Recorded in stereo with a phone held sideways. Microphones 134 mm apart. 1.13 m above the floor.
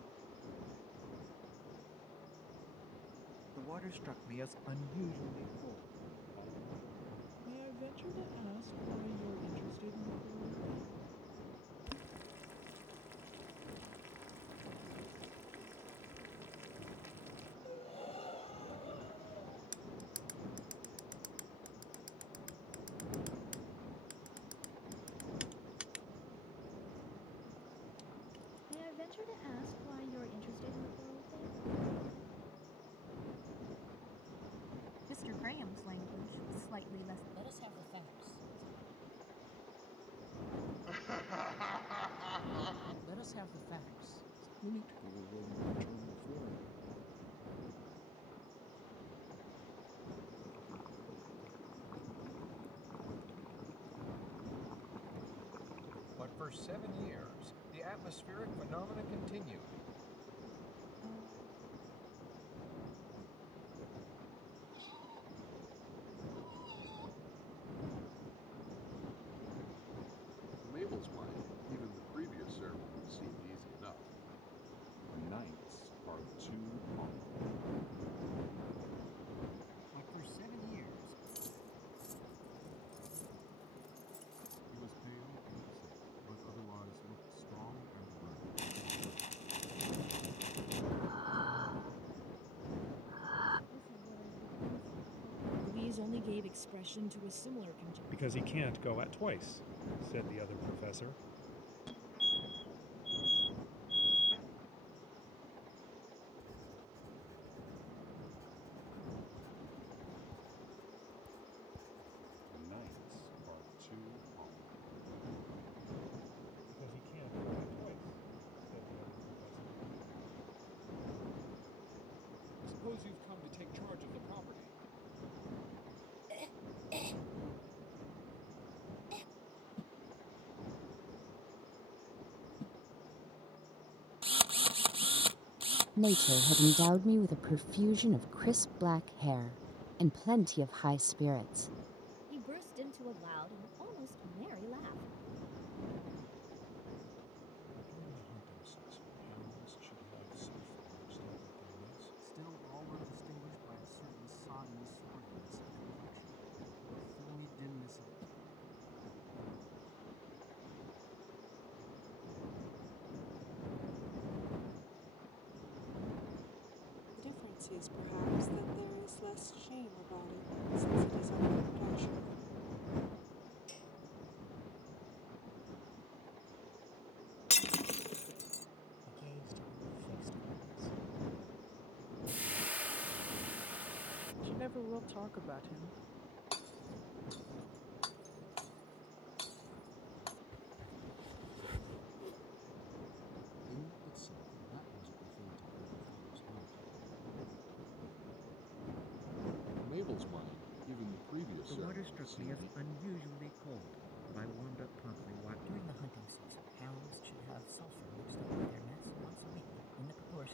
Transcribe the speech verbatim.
The water struck me as unusually cold. May I venture to ask why you're interested in the pool? May I venture to ask why you're interested in the floral thing? Mister Graham's language was slightly less. Let us have the facts. Let us have the facts. We need to go over the internal flora. But for seven years, the atmospheric phenomena continued. Mabel's mind, even the previous ceremony seemed easy enough. The nights are too long. But for seven years, he was pale and upset, but otherwise looked strong and burning. Louise only gave expression to a similar conjecture. Because he can't go at twice, said the other professor. The nights are too long. Because he can't go at twice, said the other professor. Suppose you've come to take charge of the property. Nature had endowed me with a profusion of crisp black hair and plenty of high spirits. He burst into a loud and almost merry laugh. During the hunting season, animals should have some forage that their needs. Still, all were distinguished by a certain soddenness or heaviness of complexion, or a filmy dimness of it. Is perhaps that there is less shame about it since it is under pressure. He gazed at me with fixed eyes. She never will talk about him. In itself, that wasn't the thing to hold the fellow's heart. Mabel's mind, even the previous The water struck me as unusually cold, but I warmed up promptly while during the hunting season, hounds should have sulfur mixed up with their mess once a week in the proportion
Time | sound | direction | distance
3.5 | a man speaking | 25° right (ahead or behind) | ?
7.5 | a woman speaking | 55° right (ahead or behind) | ?
11.9 | boiling | 20° right (ahead or behind) | ?
17.6 | a gasp | 50° left (ahead or behind) | ?
19.7 | cutlery clinking | 80° right | ?
25.4 | crushing | 10° right (ahead or behind) | ?
28.7 | a woman speaking | 10° left (ahead or behind) | ?
35.1 | a woman speaking | 20° left (ahead or behind) | ?
37.3 | a man speaking | 45° right (ahead or behind) | ?
40.9 | laughter | centre (ahead or behind) | ?
43.0 | a man speaking | 25° left (ahead or behind) | ?
44.6 | a man speaking | 80° left | ?
50.3 | boiling | 15° left (ahead or behind) | ?
56.2 | a man speaking | 5° right (ahead or behind) | ?
61.0 | a guitar | 20° right (ahead or behind) | ?
64.7 | a squeak | 30° right (ahead or behind) | ?
70.6 | a man speaking | 10° left (ahead or behind) | ?
75.1 | a man speaking | 50° left (ahead or behind) | ?
79.9 | a man speaking | 80° left | ?
81.3 | keys jangling | 5° left (ahead or behind) | ?
84.7 | a man speaking | 30° left (ahead or behind) | ?
88.6 | a rattle | 65° left (ahead or behind) | ?
90.9 | breathing | 40° right (ahead or behind) | ?
93.7 | a woman speaking | 70° left (ahead or behind) | ?
95.6 | a woman speaking | 60° right (ahead or behind) | ?
98.1 | a man speaking | 70° left (ahead or behind) | ?
101.9 | a fire alarm | 5° left (ahead or behind) | ?
106.4 | writing | 25° right (ahead or behind) | ?
112.5 | a man speaking | 75° right (ahead or behind) | ?
116.7 | a man speaking | 70° left (ahead or behind) | ?
122.6 | a man speaking | 70° right (ahead or behind) | ?
126.3 | a cough | 80° right | ?
129.8 | a whoosh | 40° left (ahead or behind) | ?
134.2 | a drill | 45° right (ahead or behind) | ?
136.0 | a woman speaking | 30° right (ahead or behind) | ?
142.3 | a woman speaking | 60° right (ahead or behind) | ?
147.9 | a man speaking | 55° left (ahead or behind) | ?
152.2 | a man speaking | 25° right (ahead or behind) | ?
158.2 | a whoosh | 35° left (ahead or behind) | ?
167.2 | a woman speaking | 50° left (ahead or behind) | ?
173.7 | dishes clattering | 80° left | ?
177.5 | breaking glass | 55° left (ahead or behind) | ?
179.1 | a woman speaking | 80° left | ?
182.3 | frying | 10° right (ahead or behind) | ?
184.4 | a woman speaking | 15° right (ahead or behind) | ?
186.5 | hammering | 45° left (ahead or behind) | ?
190.5 | a crack | 45° right (ahead or behind) | ?
192.2 | a whoosh | 60° left (ahead or behind) | ?
193.7 | a man speaking | 45° left (ahead or behind) | ?
199.8 | a man speaking | 50° right (ahead or behind) | ?
201.7 | a man speaking | 10° left (ahead or behind) | ?
205.7 | a man speaking | 15° left (ahead or behind) | ?